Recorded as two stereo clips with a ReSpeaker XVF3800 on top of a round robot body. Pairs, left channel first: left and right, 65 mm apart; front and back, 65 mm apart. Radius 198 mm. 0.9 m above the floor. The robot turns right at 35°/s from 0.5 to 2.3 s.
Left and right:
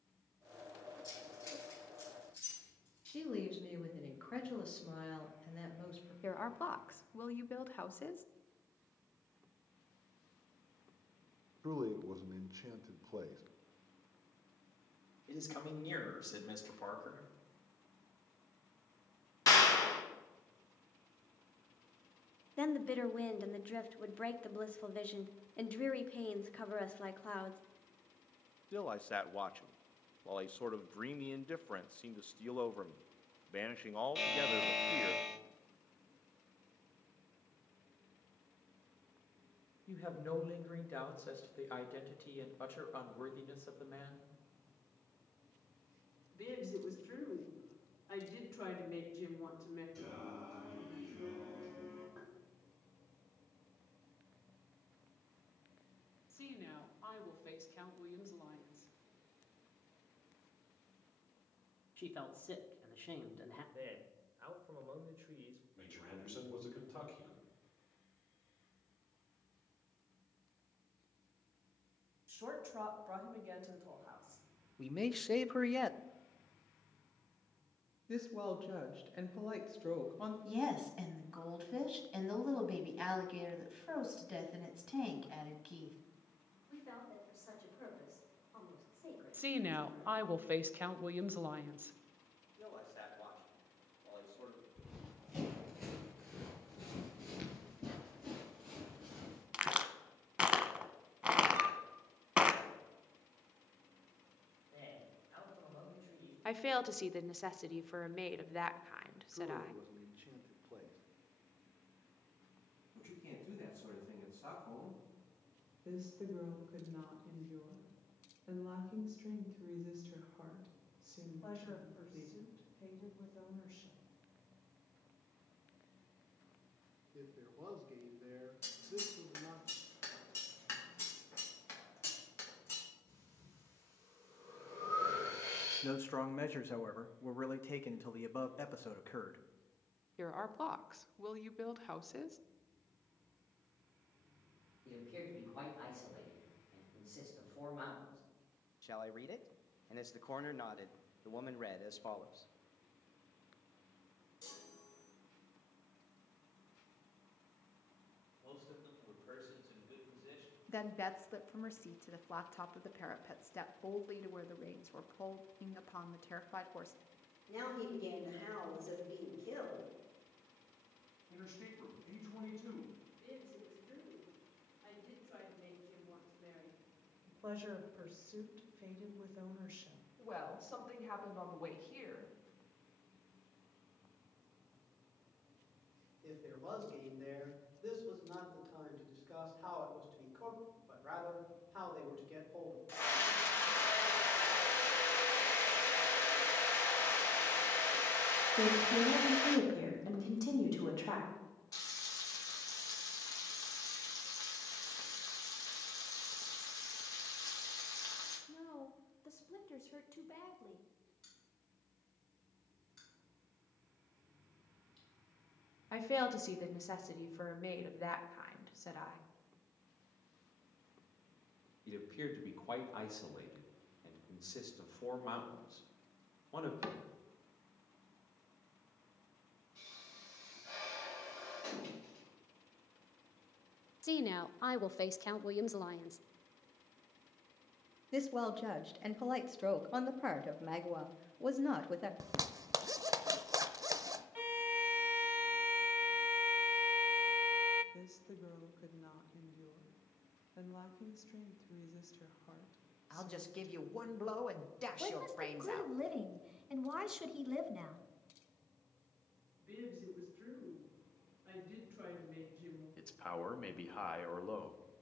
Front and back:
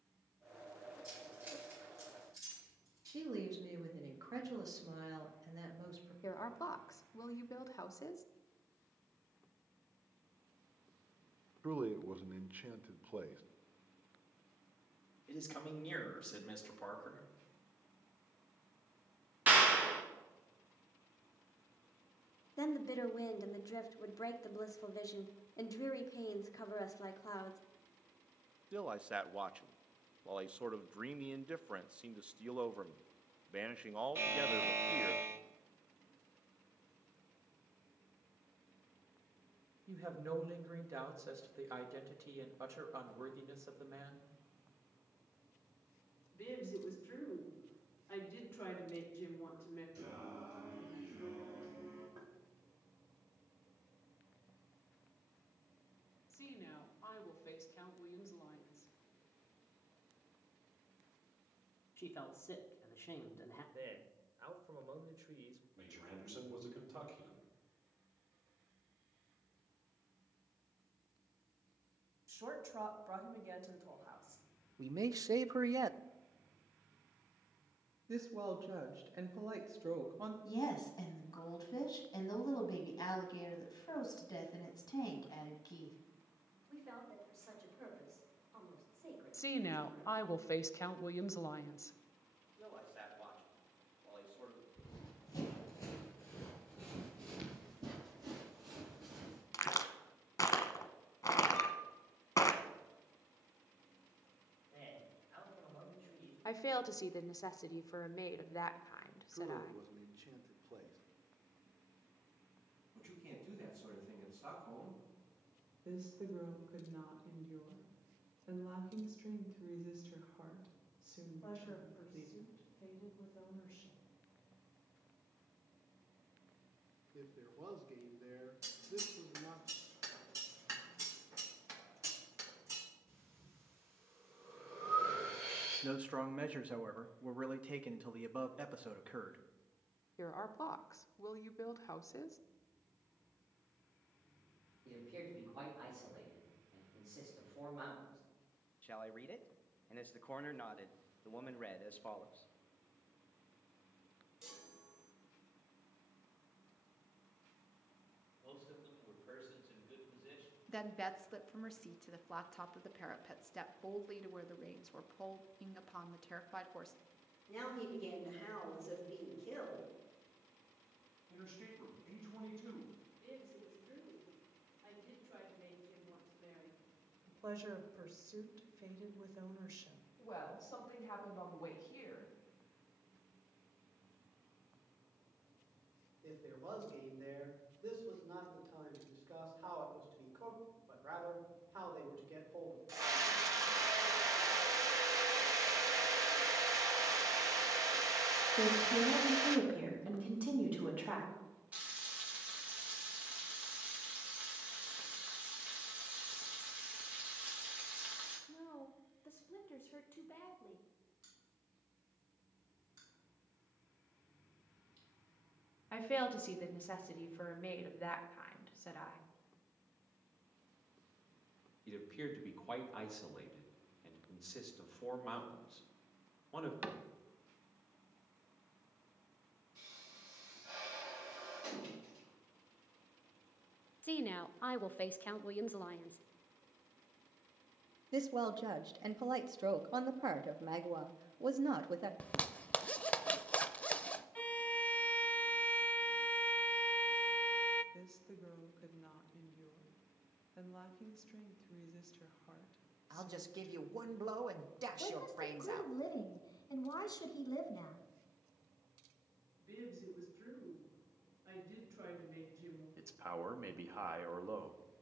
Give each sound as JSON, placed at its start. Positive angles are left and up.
{"t": 1.0, "sound": "keys jangling", "azimuth_deg": 105, "distance_m": 6.0}
{"t": 3.0, "sound": "a woman speaking", "azimuth_deg": 160, "distance_m": 1.7}
{"t": 6.2, "sound": "a woman speaking", "azimuth_deg": 30, "distance_m": 0.8}
{"t": 11.6, "sound": "a man speaking", "azimuth_deg": -115, "distance_m": 0.7}
{"t": 15.3, "sound": "a man speaking", "azimuth_deg": 75, "distance_m": 2.5}
{"t": 19.5, "sound": "a clap", "azimuth_deg": 115, "distance_m": 2.0}
{"t": 22.6, "sound": "a woman speaking", "azimuth_deg": 20, "distance_m": 0.8}
{"t": 28.7, "sound": "a man speaking", "azimuth_deg": 130, "distance_m": 0.5}
{"t": 34.1, "sound": "a buzzer", "azimuth_deg": -175, "distance_m": 0.9}
{"t": 39.9, "sound": "a woman speaking", "azimuth_deg": 145, "distance_m": 1.6}
{"t": 46.3, "sound": "a woman speaking", "azimuth_deg": 55, "distance_m": 4.5}
{"t": 50.0, "sound": "singing", "azimuth_deg": 175, "distance_m": 6.5}
{"t": 52.2, "sound": "tapping", "azimuth_deg": 180, "distance_m": 0.9}
{"t": 56.3, "sound": "a woman speaking", "azimuth_deg": 45, "distance_m": 1.7}
{"t": 62.0, "sound": "a man speaking", "azimuth_deg": 35, "distance_m": 1.2}
{"t": 63.7, "sound": "a man speaking", "azimuth_deg": -150, "distance_m": 1.2}
{"t": 65.8, "sound": "a man speaking", "azimuth_deg": 160, "distance_m": 3.5}
{"t": 72.3, "sound": "a woman speaking", "azimuth_deg": -150, "distance_m": 2.5}
{"t": 74.8, "sound": "a man speaking", "azimuth_deg": 175, "distance_m": 0.6}
{"t": 78.1, "sound": "a woman speaking", "azimuth_deg": 165, "distance_m": 1.1}
{"t": 80.5, "sound": "a woman speaking", "azimuth_deg": 10, "distance_m": 1.6}
{"t": 86.7, "sound": "a woman speaking", "azimuth_deg": 140, "distance_m": 4.0}
{"t": 89.3, "sound": "a woman speaking", "azimuth_deg": -35, "distance_m": 0.8}
{"t": 92.6, "sound": "a man speaking", "azimuth_deg": 110, "distance_m": 3.0}
{"t": 94.8, "sound": "running footsteps", "azimuth_deg": -5, "distance_m": 1.5}
{"t": 99.5, "sound": "a crack", "azimuth_deg": -15, "distance_m": 1.2}
{"t": 101.5, "sound": "a flute", "azimuth_deg": 65, "distance_m": 4.0}
{"t": 104.7, "sound": "a man speaking", "azimuth_deg": 125, "distance_m": 6.0}
{"t": 106.5, "sound": "a woman speaking", "azimuth_deg": -5, "distance_m": 0.7}
{"t": 109.3, "sound": "a man speaking", "azimuth_deg": -155, "distance_m": 1.1}
{"t": 112.9, "sound": "a man speaking", "azimuth_deg": 140, "distance_m": 6.0}
{"t": 115.8, "sound": "a woman speaking", "azimuth_deg": -160, "distance_m": 1.9}
{"t": 121.3, "sound": "a woman speaking", "azimuth_deg": 55, "distance_m": 2.0}
{"t": 127.1, "sound": "a man speaking", "azimuth_deg": -155, "distance_m": 1.1}
{"t": 128.6, "sound": "scissors", "azimuth_deg": 140, "distance_m": 2.5}
{"t": 133.1, "sound": "breathing", "azimuth_deg": 135, "distance_m": 4.0}
{"t": 135.8, "sound": "a man speaking", "azimuth_deg": 120, "distance_m": 0.9}
{"t": 140.2, "sound": "a woman speaking", "azimuth_deg": 0, "distance_m": 0.8}
{"t": 144.8, "sound": "a man speaking", "azimuth_deg": 155, "distance_m": 3.5}
{"t": 148.8, "sound": "a man speaking", "azimuth_deg": 65, "distance_m": 0.6}
{"t": 154.4, "sound": "a chime", "azimuth_deg": 100, "distance_m": 2.5}
{"t": 158.4, "sound": "a man speaking", "azimuth_deg": 110, "distance_m": 4.5}
{"t": 160.7, "sound": "a woman speaking", "azimuth_deg": 80, "distance_m": 0.9}
{"t": 167.5, "sound": "a woman speaking", "azimuth_deg": 90, "distance_m": 5.5}
{"t": 171.3, "sound": "a man speaking", "azimuth_deg": 135, "distance_m": 6.0}
{"t": 173.1, "sound": "a woman speaking", "azimuth_deg": 155, "distance_m": 3.5}
{"t": 177.3, "sound": "a woman speaking", "azimuth_deg": -150, "distance_m": 1.6}
{"t": 180.2, "sound": "a woman speaking", "azimuth_deg": 30, "distance_m": 3.0}
{"t": 186.2, "sound": "a man speaking", "azimuth_deg": -175, "distance_m": 4.5}
{"t": 192.9, "sound": "a scream", "azimuth_deg": 145, "distance_m": 1.4}
{"t": 198.6, "sound": "a woman speaking", "azimuth_deg": 115, "distance_m": 2.5}
{"t": 201.7, "sound": "frying", "azimuth_deg": 110, "distance_m": 2.5}
{"t": 208.5, "sound": "a woman speaking", "azimuth_deg": 50, "distance_m": 1.2}
{"t": 211.2, "sound": "a bell", "azimuth_deg": 170, "distance_m": 5.5}
{"t": 215.9, "sound": "a woman speaking", "azimuth_deg": 65, "distance_m": 1.3}
{"t": 221.9, "sound": "a man speaking", "azimuth_deg": 85, "distance_m": 1.9}
{"t": 226.8, "sound": "a cupboard door", "azimuth_deg": -125, "distance_m": 1.2}
{"t": 229.8, "sound": "a pop", "azimuth_deg": 160, "distance_m": 6.5}
{"t": 234.0, "sound": "a woman speaking", "azimuth_deg": 60, "distance_m": 0.5}
{"t": 238.1, "sound": "a woman speaking", "azimuth_deg": -175, "distance_m": 0.7}
{"t": 242.2, "sound": "a zipper", "azimuth_deg": -70, "distance_m": 0.7}
{"t": 244.3, "sound": "a violin", "azimuth_deg": -50, "distance_m": 0.6}
{"t": 247.9, "sound": "a woman speaking", "azimuth_deg": 80, "distance_m": 1.2}
{"t": 253.1, "sound": "a man speaking", "azimuth_deg": 165, "distance_m": 0.9}
{"t": 255.0, "sound": "a woman speaking", "azimuth_deg": -5, "distance_m": 1.2}
{"t": 259.6, "sound": "a woman speaking", "azimuth_deg": -155, "distance_m": 6.0}
{"t": 263.0, "sound": "a man speaking", "azimuth_deg": 160, "distance_m": 1.1}